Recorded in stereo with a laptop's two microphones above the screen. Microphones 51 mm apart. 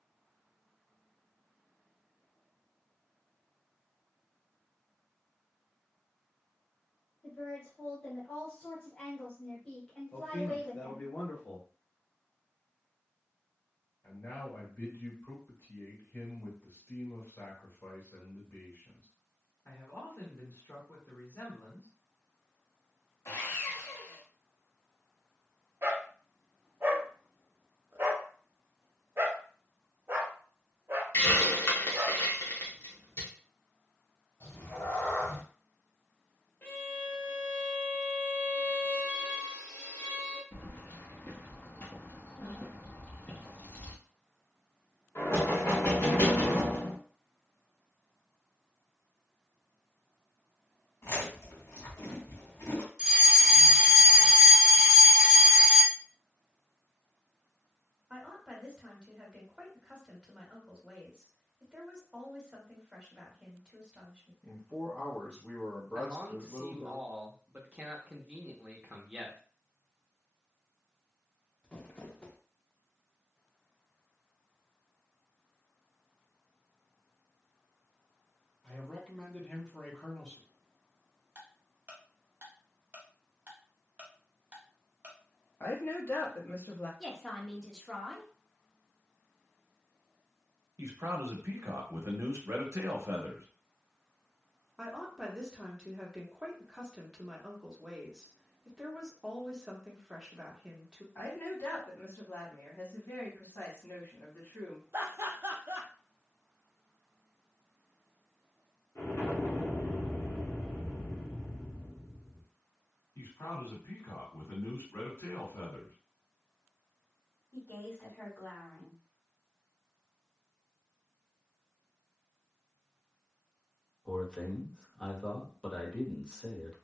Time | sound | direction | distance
7.2 | a woman speaking | 20° left (ahead or behind) | 0.7 m
10.1 | a man speaking | 60° left (ahead or behind) | 1.2 m
14.0 | a man speaking | 60° left (ahead or behind) | 1.5 m
19.6 | a man speaking | 50° left (ahead or behind) | 1.3 m
23.2 | sawing | 70° left (ahead or behind) | 0.9 m
25.8 | a dog barking | 55° right (ahead or behind) | 0.6 m
31.1 | a hiss | 65° left (ahead or behind) | 0.8 m
34.4 | a cat meowing | 65° left (ahead or behind) | 1.5 m
36.6 | a violin | 40° left (ahead or behind) | 0.5 m
40.5 | keys jangling | 35° left (ahead or behind) | 0.7 m
45.1 | knocking | 70° left (ahead or behind) | 1.3 m
51.0 | chewing | 75° left (ahead or behind) | 1.8 m
53.0 | a fire alarm | 15° right (ahead or behind) | 1.2 m
58.1 | a woman speaking | 20° right (ahead or behind) | 1.3 m
64.4 | a man speaking | 20° left (ahead or behind) | 0.7 m
66.0 | a man speaking | 30° right (ahead or behind) | 0.7 m
71.6 | crumpling | 25° left (ahead or behind) | 0.6 m
78.6 | a man speaking | 20° left (ahead or behind) | 0.8 m
81.3 | ticking | 35° right (ahead or behind) | 0.8 m
85.6 | a woman speaking | 45° left (ahead or behind) | 0.9 m
87.0 | a woman speaking | 10° left (ahead or behind) | 0.9 m
90.8 | a man speaking | 65° right (ahead or behind) | 0.9 m
94.8 | a woman speaking | 15° right (ahead or behind) | 1.0 m
101.2 | a woman speaking | 50° left (ahead or behind) | 1.3 m
104.9 | laughter | 50° right (ahead or behind) | 0.5 m
109.0 | an explosion | 60° left (ahead or behind) | 1.5 m
113.2 | a man speaking | 75° left (ahead or behind) | 1.8 m
117.5 | a woman speaking | 50° left (ahead or behind) | 1.4 m
124.0 | a man speaking | 20° left (ahead or behind) | 1.0 m